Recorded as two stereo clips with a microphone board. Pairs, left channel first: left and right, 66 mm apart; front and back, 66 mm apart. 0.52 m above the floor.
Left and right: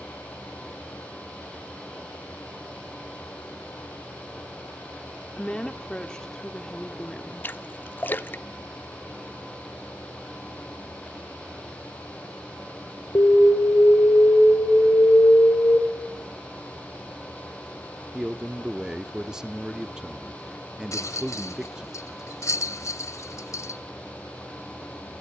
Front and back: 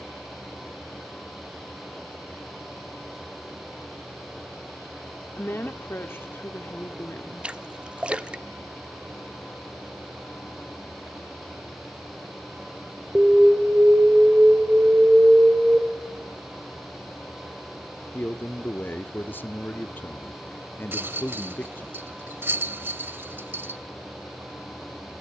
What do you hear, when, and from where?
5.4 s a woman speaking: 20° left, 1.1 m
7.4 s a splash: 120° left, 0.5 m
13.2 s an alarm: 110° left, 2.5 m
18.1 s a man speaking: 20° right, 0.8 m
20.9 s a rattle: 125° left, 0.8 m